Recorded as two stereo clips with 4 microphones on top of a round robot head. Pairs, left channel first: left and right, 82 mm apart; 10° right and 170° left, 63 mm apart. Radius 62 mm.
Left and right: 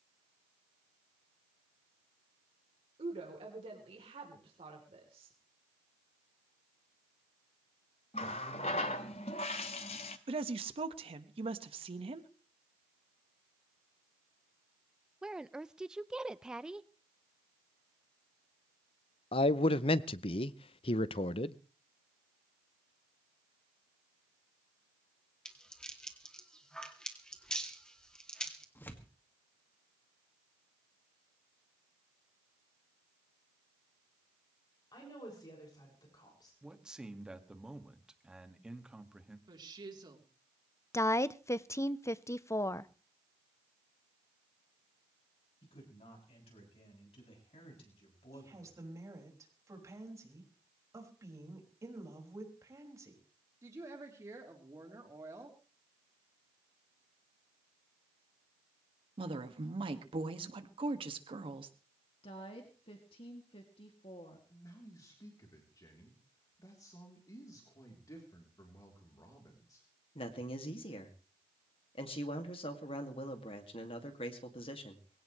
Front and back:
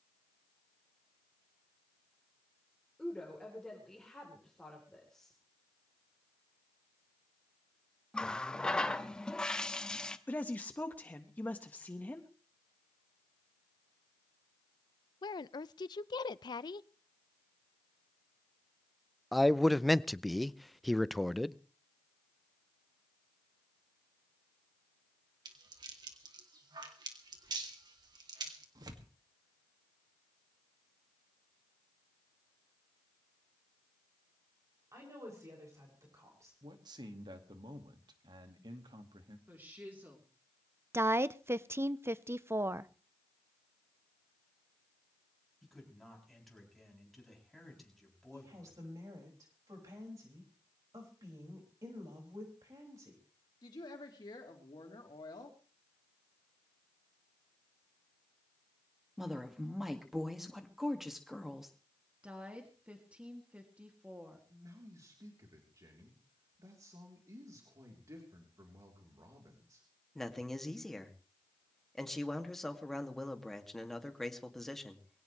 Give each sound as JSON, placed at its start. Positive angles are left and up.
{"t": 3.0, "sound": "a woman speaking", "azimuth_deg": -95, "distance_m": 3.5}
{"t": 8.1, "sound": "a running tap", "azimuth_deg": 65, "distance_m": 1.0}
{"t": 10.3, "sound": "a woman speaking", "azimuth_deg": -85, "distance_m": 1.5}
{"t": 15.2, "sound": "a woman speaking", "azimuth_deg": -10, "distance_m": 0.6}
{"t": 19.3, "sound": "a man speaking", "azimuth_deg": 80, "distance_m": 0.6}
{"t": 25.4, "sound": "a rattle", "azimuth_deg": 170, "distance_m": 2.5}
{"t": 28.8, "sound": "tearing paper", "azimuth_deg": 155, "distance_m": 2.0}
{"t": 34.9, "sound": "a woman speaking", "azimuth_deg": 130, "distance_m": 6.5}
{"t": 36.6, "sound": "a man speaking", "azimuth_deg": -170, "distance_m": 2.0}
{"t": 39.5, "sound": "a woman speaking", "azimuth_deg": -125, "distance_m": 3.5}
{"t": 40.9, "sound": "a woman speaking", "azimuth_deg": 135, "distance_m": 0.7}
{"t": 45.6, "sound": "a man speaking", "azimuth_deg": 75, "distance_m": 7.5}
{"t": 48.3, "sound": "a woman speaking", "azimuth_deg": -145, "distance_m": 6.0}
{"t": 53.6, "sound": "a woman speaking", "azimuth_deg": -30, "distance_m": 3.5}
{"t": 59.2, "sound": "a woman speaking", "azimuth_deg": -105, "distance_m": 1.9}
{"t": 62.2, "sound": "a woman speaking", "azimuth_deg": 95, "distance_m": 2.5}
{"t": 64.5, "sound": "a man speaking", "azimuth_deg": 135, "distance_m": 3.5}
{"t": 70.2, "sound": "a man speaking", "azimuth_deg": 75, "distance_m": 2.5}